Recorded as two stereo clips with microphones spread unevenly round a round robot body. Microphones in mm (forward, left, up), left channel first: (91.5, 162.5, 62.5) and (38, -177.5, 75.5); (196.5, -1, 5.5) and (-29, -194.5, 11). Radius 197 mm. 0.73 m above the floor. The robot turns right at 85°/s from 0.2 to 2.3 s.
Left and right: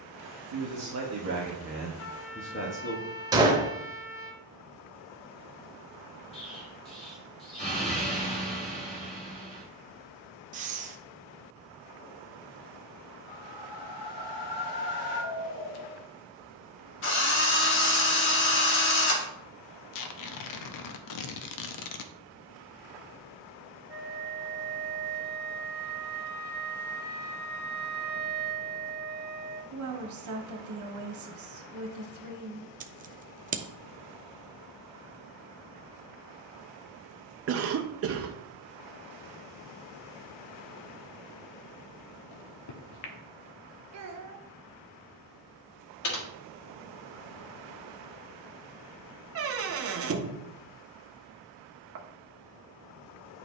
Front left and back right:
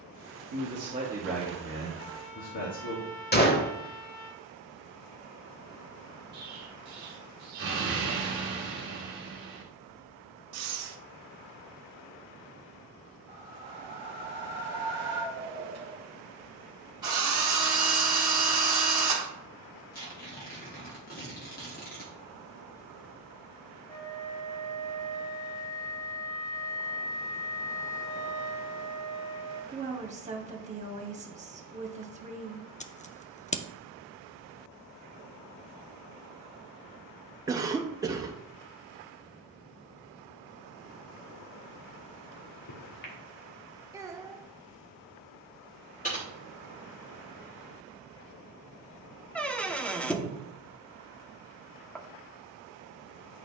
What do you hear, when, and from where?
0.5 s a man speaking: 115° right, 1.4 m; by 3.0 s 35° left, 1.4 m
2.0 s a trumpet: 40° left, 1.0 m; by 4.3 s 70° left, 1.0 m
3.3 s a gunshot: 20° right, 1.2 m
6.3 s an explosion: 155° left, 1.1 m
10.5 s breathing: 165° right, 0.6 m
13.3 s a whoosh: 90° left, 1.1 m
17.0 s a drill: 140° left, 0.7 m
19.9 s tearing paper: 105° left, 0.6 m
23.9 s a flute: 40° right, 1.5 m
29.7 s a woman speaking: 75° right, 1.6 m
32.8 s scissors: 30° right, 0.7 m
37.5 s a cough: 65° right, 0.6 m
42.3 s a microwave: 70° left, 1.0 m
43.9 s a child speaking: 60° right, 1.2 m
46.0 s typing on a keyboard: 110° left, 1.6 m
49.4 s a squeak: 45° right, 0.8 m